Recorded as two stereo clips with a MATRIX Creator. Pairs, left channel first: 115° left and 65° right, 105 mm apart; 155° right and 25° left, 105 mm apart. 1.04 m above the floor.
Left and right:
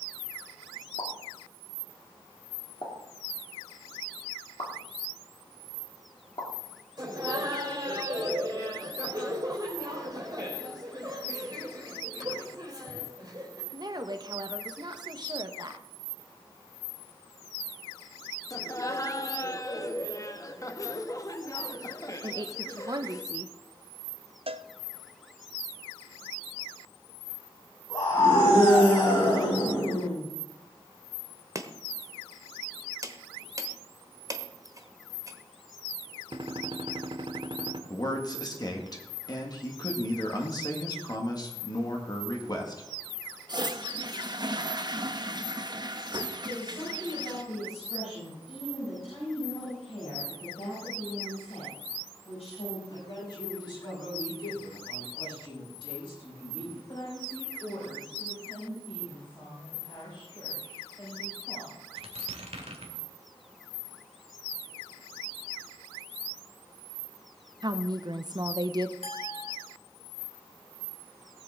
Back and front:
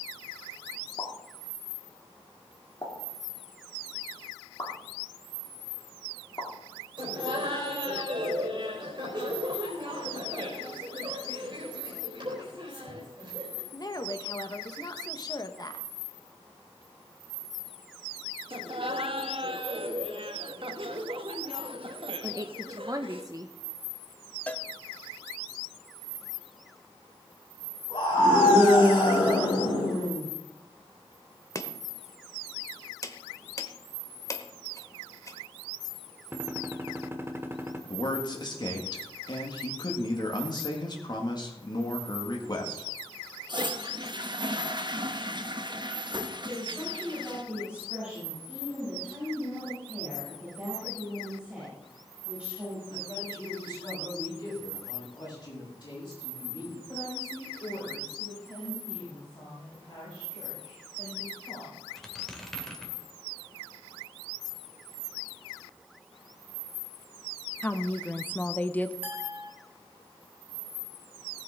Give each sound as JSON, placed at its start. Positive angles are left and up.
{"t": 1.0, "sound": "a pop", "azimuth_deg": 150, "distance_m": 3.0}
{"t": 7.0, "sound": "laughter", "azimuth_deg": -15, "distance_m": 3.5}
{"t": 13.7, "sound": "a woman speaking", "azimuth_deg": -110, "distance_m": 1.2}
{"t": 18.5, "sound": "laughter", "azimuth_deg": 55, "distance_m": 1.2}
{"t": 22.2, "sound": "a woman speaking", "azimuth_deg": -25, "distance_m": 0.6}
{"t": 24.5, "sound": "a cowbell", "azimuth_deg": -80, "distance_m": 0.6}
{"t": 27.9, "sound": "a scream", "azimuth_deg": 160, "distance_m": 6.0}
{"t": 31.6, "sound": "chopping", "azimuth_deg": -110, "distance_m": 1.0}
{"t": 36.3, "sound": "a gunshot", "azimuth_deg": -40, "distance_m": 1.0}
{"t": 37.9, "sound": "a man speaking", "azimuth_deg": 160, "distance_m": 1.9}
{"t": 43.5, "sound": "a toilet flushing", "azimuth_deg": -20, "distance_m": 0.8}
{"t": 46.4, "sound": "a woman speaking", "azimuth_deg": 105, "distance_m": 7.0}
{"t": 52.9, "sound": "a man speaking", "azimuth_deg": 150, "distance_m": 7.5}
{"t": 56.9, "sound": "a woman speaking", "azimuth_deg": 155, "distance_m": 5.0}
{"t": 62.0, "sound": "a squeak", "azimuth_deg": -70, "distance_m": 1.9}
{"t": 67.6, "sound": "a woman speaking", "azimuth_deg": -90, "distance_m": 0.7}
{"t": 69.0, "sound": "a clink", "azimuth_deg": 95, "distance_m": 2.5}